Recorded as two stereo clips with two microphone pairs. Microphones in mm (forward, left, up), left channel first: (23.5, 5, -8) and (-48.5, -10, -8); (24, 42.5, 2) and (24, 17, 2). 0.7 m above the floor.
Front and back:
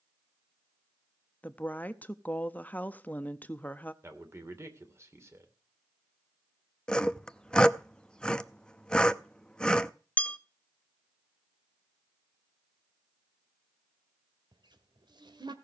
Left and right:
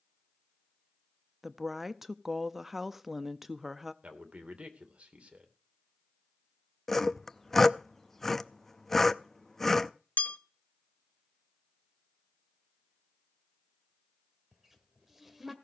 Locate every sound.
1.4 s a woman speaking: 10° right, 0.7 m
4.0 s a man speaking: 120° right, 2.5 m
6.9 s sawing: 70° left, 0.5 m
10.2 s a bell: 80° left, 0.7 m
14.5 s a cupboard door: 170° right, 1.3 m